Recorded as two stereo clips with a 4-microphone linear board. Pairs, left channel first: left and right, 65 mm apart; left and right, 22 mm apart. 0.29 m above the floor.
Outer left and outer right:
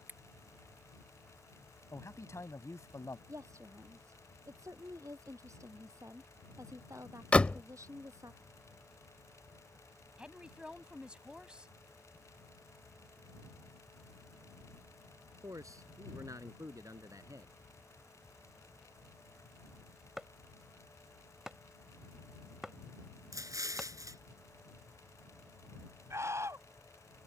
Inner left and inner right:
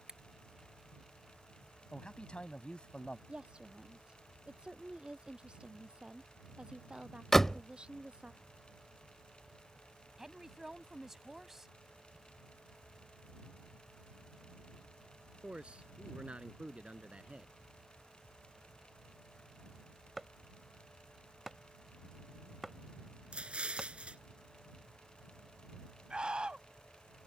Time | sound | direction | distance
0.1 | scissors | 30° right (ahead or behind) | ?
1.9 | a man speaking | 55° left (ahead or behind) | ?
3.3 | a woman speaking | 55° right (ahead or behind) | ?
7.3 | a door slam | 20° left (ahead or behind) | ?
10.2 | a woman speaking | 15° right (ahead or behind) | ?
15.4 | a man speaking | 60° right (ahead or behind) | ?
20.2 | chopping | 5° right (ahead or behind) | ?
23.3 | an explosion | 65° right (ahead or behind) | ?
26.1 | a scream | 50° right (ahead or behind) | ?